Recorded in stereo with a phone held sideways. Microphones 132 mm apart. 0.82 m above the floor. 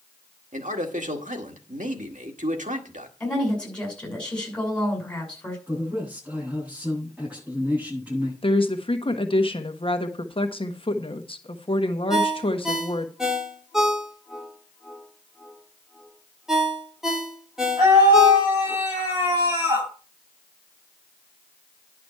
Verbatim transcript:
An artificial island may be made to attract ducks. And then he had suggested that she should go alone, perhaps, first. For the rest, I have some explanation to make. There is the frequent addition of rather perplexing footnotes, affording large choice of words.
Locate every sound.
0.5 s a man speaking: 70° right (ahead or behind), 1.9 m
3.2 s a woman speaking: 10° left (ahead or behind), 6 m
5.7 s a man speaking: 15° right (ahead or behind), 8.5 m
8.4 s a woman speaking: 45° left (ahead or behind), 1.2 m
12.1 s a ringtone: 5° right (ahead or behind), 1.7 m
17.8 s a scream: 30° right (ahead or behind), 7 m